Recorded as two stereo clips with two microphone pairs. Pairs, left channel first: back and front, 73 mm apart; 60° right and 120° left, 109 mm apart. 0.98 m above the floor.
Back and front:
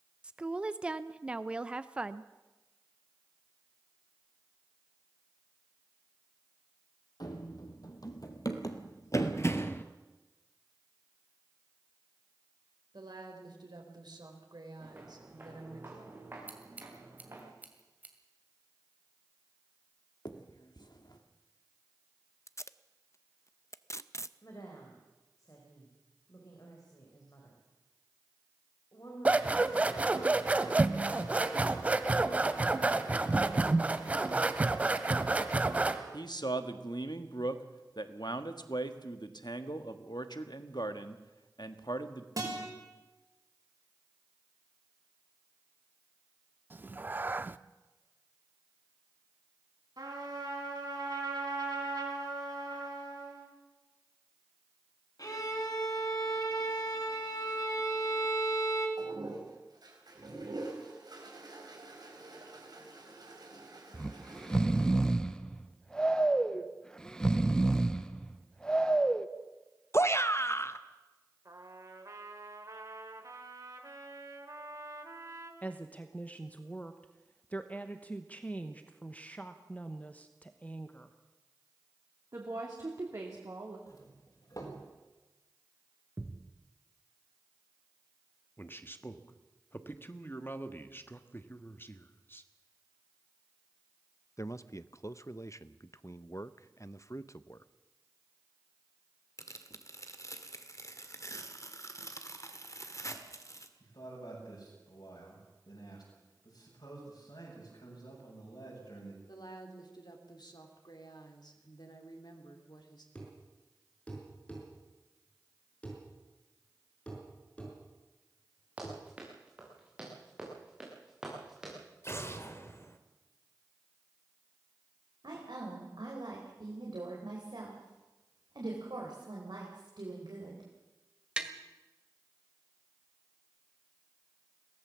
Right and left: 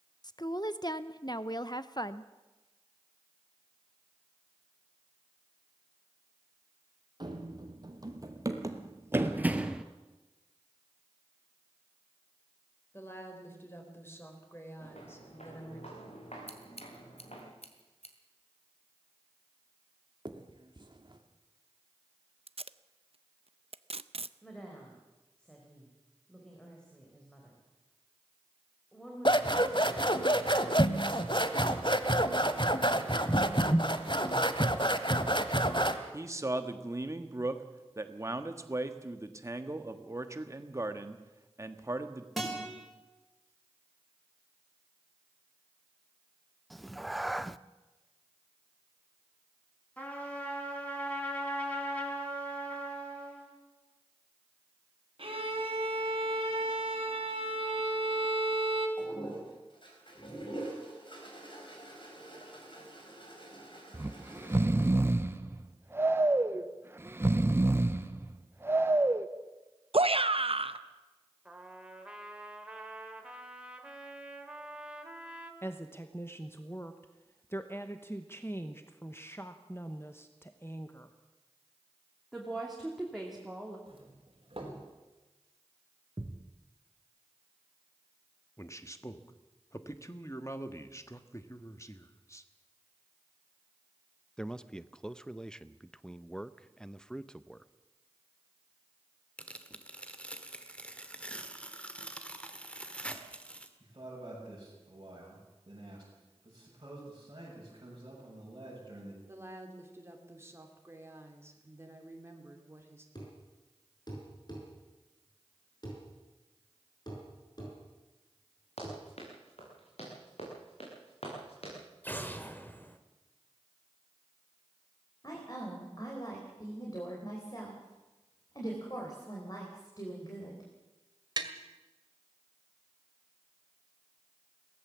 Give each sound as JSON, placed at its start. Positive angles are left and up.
{"t": 0.2, "sound": "a woman speaking", "azimuth_deg": -65, "distance_m": 0.7}
{"t": 7.2, "sound": "running footsteps", "azimuth_deg": 165, "distance_m": 2.5}
{"t": 12.9, "sound": "a woman speaking", "azimuth_deg": 5, "distance_m": 4.0}
{"t": 14.8, "sound": "footsteps", "azimuth_deg": -60, "distance_m": 6.5}
{"t": 16.5, "sound": "scissors", "azimuth_deg": -70, "distance_m": 2.0}
{"t": 20.2, "sound": "a finger snap", "azimuth_deg": 165, "distance_m": 1.5}
{"t": 22.5, "sound": "tape being pulled", "azimuth_deg": 135, "distance_m": 0.6}
{"t": 24.4, "sound": "a woman speaking", "azimuth_deg": -140, "distance_m": 4.0}
{"t": 29.2, "sound": "scissors", "azimuth_deg": -65, "distance_m": 1.1}
{"t": 36.1, "sound": "a man speaking", "azimuth_deg": 180, "distance_m": 1.4}
{"t": 42.4, "sound": "a guitar", "azimuth_deg": 30, "distance_m": 5.0}
{"t": 46.7, "sound": "a cat meowing", "azimuth_deg": 35, "distance_m": 0.5}
{"t": 50.0, "sound": "a trumpet", "azimuth_deg": 15, "distance_m": 4.5}
{"t": 55.2, "sound": "a violin", "azimuth_deg": 150, "distance_m": 3.5}
{"t": 59.0, "sound": "a toilet flushing", "azimuth_deg": -20, "distance_m": 4.0}
{"t": 63.9, "sound": "snoring", "azimuth_deg": 115, "distance_m": 0.8}
{"t": 69.9, "sound": "a shout", "azimuth_deg": 130, "distance_m": 0.9}
{"t": 71.5, "sound": "a trumpet", "azimuth_deg": 40, "distance_m": 1.9}
{"t": 75.6, "sound": "a woman speaking", "azimuth_deg": -120, "distance_m": 1.0}
{"t": 82.3, "sound": "a woman speaking", "azimuth_deg": 35, "distance_m": 2.5}
{"t": 83.9, "sound": "a doorbell", "azimuth_deg": 150, "distance_m": 4.5}
{"t": 86.2, "sound": "a thud", "azimuth_deg": 75, "distance_m": 1.8}
{"t": 88.6, "sound": "a man speaking", "azimuth_deg": -125, "distance_m": 1.3}
{"t": 94.4, "sound": "a man speaking", "azimuth_deg": -145, "distance_m": 0.7}
{"t": 99.4, "sound": "tearing paper", "azimuth_deg": -140, "distance_m": 1.6}
{"t": 103.8, "sound": "a man speaking", "azimuth_deg": 170, "distance_m": 6.5}
{"t": 109.3, "sound": "a woman speaking", "azimuth_deg": -175, "distance_m": 3.0}
{"t": 113.2, "sound": "a thud", "azimuth_deg": -110, "distance_m": 6.0}
{"t": 118.8, "sound": "running footsteps", "azimuth_deg": -70, "distance_m": 7.5}
{"t": 122.0, "sound": "an explosion", "azimuth_deg": -135, "distance_m": 1.3}
{"t": 125.2, "sound": "a woman speaking", "azimuth_deg": -5, "distance_m": 3.5}
{"t": 131.4, "sound": "tapping", "azimuth_deg": 75, "distance_m": 1.8}